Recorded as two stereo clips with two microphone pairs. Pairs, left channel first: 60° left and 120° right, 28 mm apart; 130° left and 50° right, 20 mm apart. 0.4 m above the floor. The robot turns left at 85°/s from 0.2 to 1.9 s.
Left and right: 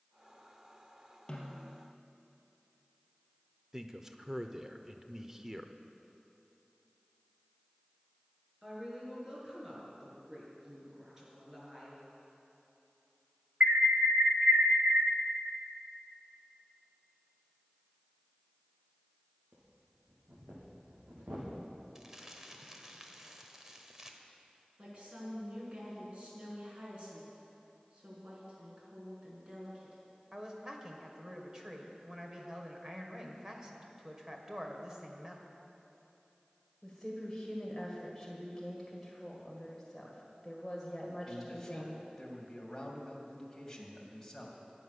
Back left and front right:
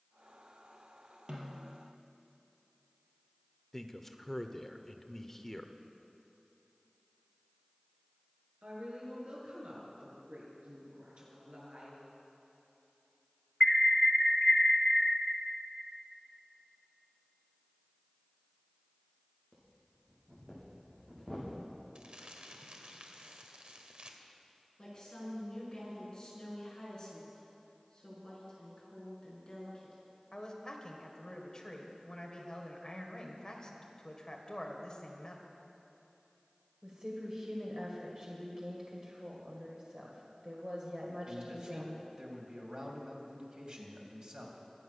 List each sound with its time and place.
1.3 s a snare drum: straight ahead, 3 m; by 1.8 s 40° right, 3 m
3.7 s a man speaking: 170° right, 0.8 m
8.6 s a woman speaking: 45° right, 5.5 m
13.6 s an alarm: 155° right, 2.5 m
19.5 s breathing: 135° right, 5 m
21.9 s crumpling: 50° right, 1.3 m
24.8 s a woman speaking: 170° right, 5.5 m
30.3 s a man speaking: 175° left, 1.8 m
36.8 s a woman speaking: 25° right, 2 m
41.3 s a man speaking: 15° right, 2.5 m